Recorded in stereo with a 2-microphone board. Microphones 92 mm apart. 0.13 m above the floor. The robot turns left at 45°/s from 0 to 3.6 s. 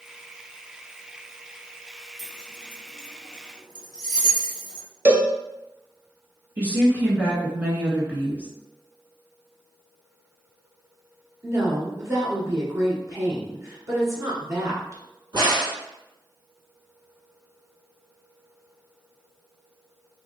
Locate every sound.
2.2 s keys jangling: centre (ahead or behind), 1.6 m; by 4.8 s 45° right (ahead or behind), 1.6 m
5.0 s a cowbell: 20° right (ahead or behind), 0.8 m
6.6 s a woman speaking: 15° right (ahead or behind), 1.4 m
11.4 s a woman speaking: 30° right (ahead or behind), 1.6 m
15.3 s a crack: 50° right (ahead or behind), 1.8 m